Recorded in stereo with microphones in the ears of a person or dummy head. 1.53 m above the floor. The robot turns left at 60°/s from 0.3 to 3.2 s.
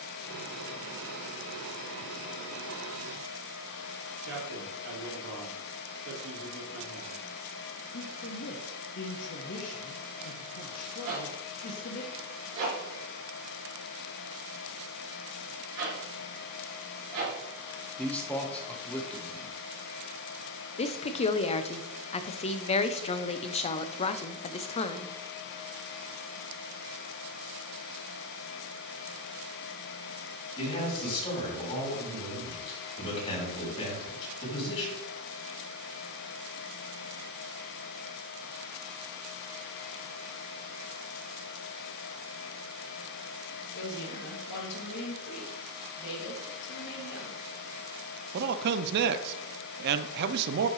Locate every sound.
4.2 s a man speaking: 70° right (ahead or behind), 4.5 m
7.9 s a man speaking: 50° left (ahead or behind), 1.0 m
11.1 s a zipper: 70° right (ahead or behind), 4.5 m
18.0 s a man speaking: 5° left (ahead or behind), 1.2 m
20.8 s a woman speaking: 35° left (ahead or behind), 0.6 m
30.6 s a man speaking: 30° left (ahead or behind), 4.5 m
43.8 s a woman speaking: 60° left (ahead or behind), 2.5 m
48.3 s a man speaking: 55° right (ahead or behind), 0.7 m